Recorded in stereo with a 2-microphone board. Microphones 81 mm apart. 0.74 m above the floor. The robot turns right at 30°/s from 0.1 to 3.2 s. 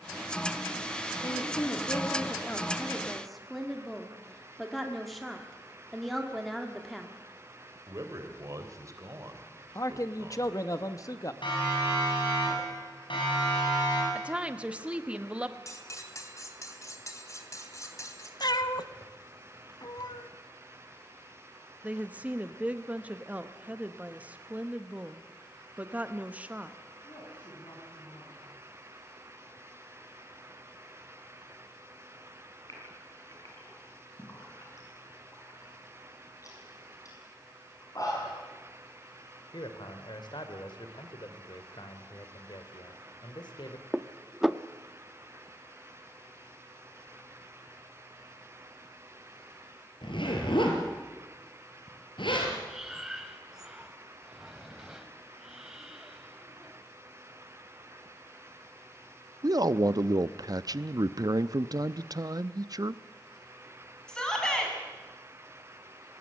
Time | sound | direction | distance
1.2 | a woman speaking | 120° left | 1.9 m
7.9 | a man speaking | 40° right (ahead or behind) | 2.5 m
9.8 | a man speaking | 40° left (ahead or behind) | 1.1 m
11.4 | a siren | 80° left | 8 m
14.1 | a woman speaking | 15° right (ahead or behind) | 1.2 m
15.7 | cutlery clinking | 40° left (ahead or behind) | 2.0 m
18.4 | a cat meowing | 55° left (ahead or behind) | 0.9 m
21.8 | a woman speaking | 15° right (ahead or behind) | 1.0 m
27.0 | a woman speaking | 65° left (ahead or behind) | 5 m
32.7 | a gasp | 45° left (ahead or behind) | 6.5 m
39.5 | a man speaking | 65° left (ahead or behind) | 2 m
43.9 | dishes clattering | 5° right (ahead or behind) | 0.7 m
50.0 | a zipper | 80° left | 3.5 m
52.7 | breathing | 5° right (ahead or behind) | 1.9 m
59.4 | a man speaking | 50° right (ahead or behind) | 0.6 m
64.1 | a shout | 10° left (ahead or behind) | 6 m